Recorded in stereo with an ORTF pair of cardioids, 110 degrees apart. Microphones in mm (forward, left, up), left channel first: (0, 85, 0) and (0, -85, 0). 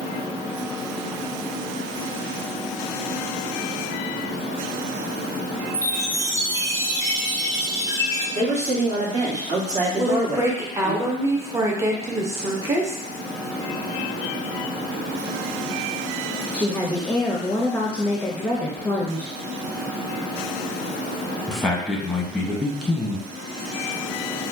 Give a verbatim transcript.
They were sitting on a bench outside the doorway. Will it break out of me before I get to the circus? She had the air of one about to make a dreaded plunge. The fact it might be the bikini.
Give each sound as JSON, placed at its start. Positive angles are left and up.
{"t": 5.7, "sound": "a chime", "azimuth_deg": -20, "distance_m": 1.9}
{"t": 8.3, "sound": "a woman speaking", "azimuth_deg": -45, "distance_m": 1.7}
{"t": 9.9, "sound": "a woman speaking", "azimuth_deg": -15, "distance_m": 0.8}
{"t": 16.5, "sound": "a woman speaking", "azimuth_deg": 10, "distance_m": 0.6}
{"t": 21.5, "sound": "a man speaking", "azimuth_deg": 5, "distance_m": 1.1}